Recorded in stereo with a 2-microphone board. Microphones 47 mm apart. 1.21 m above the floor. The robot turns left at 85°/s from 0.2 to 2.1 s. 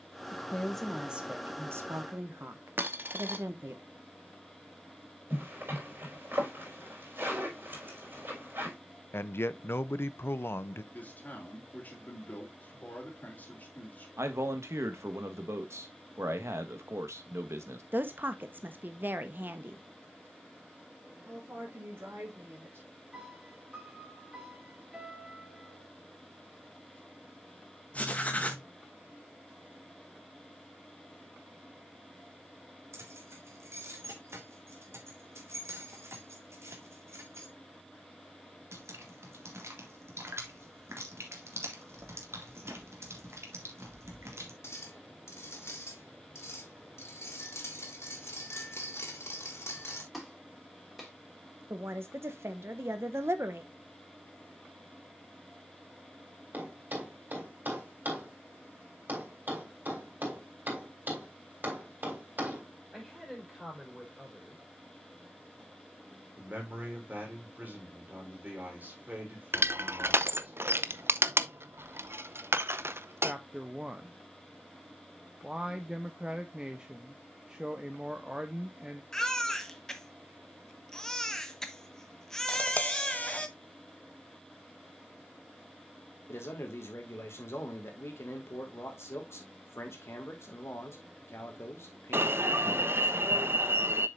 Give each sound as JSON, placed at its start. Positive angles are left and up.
{"t": 0.3, "sound": "a woman speaking", "azimuth_deg": 50, "distance_m": 1.2}
{"t": 2.8, "sound": "a dropped coin", "side_deg": -50, "distance_m": 0.9}
{"t": 5.3, "sound": "a zipper", "side_deg": -50, "distance_m": 4.5}
{"t": 9.1, "sound": "a man speaking", "side_deg": 60, "distance_m": 0.5}
{"t": 10.9, "sound": "a man speaking", "side_deg": 40, "distance_m": 3.0}
{"t": 14.2, "sound": "a man speaking", "side_deg": -80, "distance_m": 1.5}
{"t": 17.9, "sound": "a woman speaking", "side_deg": -45, "distance_m": 1.1}
{"t": 21.2, "sound": "a woman speaking", "side_deg": -55, "distance_m": 3.0}
{"t": 23.1, "sound": "a piano", "side_deg": -20, "distance_m": 2.5}
{"t": 27.9, "sound": "writing", "side_deg": 30, "distance_m": 1.4}
{"t": 32.9, "sound": "keys jangling", "side_deg": -75, "distance_m": 2.0}
{"t": 38.7, "sound": "dripping", "side_deg": -80, "distance_m": 2.0}
{"t": 44.6, "sound": "a clink", "side_deg": 70, "distance_m": 2.5}
{"t": 50.1, "sound": "a clap", "side_deg": 0, "distance_m": 3.5}
{"t": 51.7, "sound": "a woman speaking", "side_deg": -65, "distance_m": 1.0}
{"t": 56.5, "sound": "a thud", "side_deg": -45, "distance_m": 3.5}
{"t": 62.9, "sound": "a man speaking", "side_deg": -5, "distance_m": 3.5}
{"t": 66.4, "sound": "a man speaking", "side_deg": -40, "distance_m": 3.5}
{"t": 69.5, "sound": "crushing", "side_deg": -60, "distance_m": 0.5}
{"t": 73.2, "sound": "a man speaking", "side_deg": -20, "distance_m": 0.8}
{"t": 79.1, "sound": "a baby crying", "side_deg": 10, "distance_m": 1.0}
{"t": 82.5, "sound": "tapping", "side_deg": 40, "distance_m": 0.6}
{"t": 86.3, "sound": "a man speaking", "side_deg": 70, "distance_m": 1.9}
{"t": 92.1, "sound": "an alarm", "side_deg": -55, "distance_m": 0.6}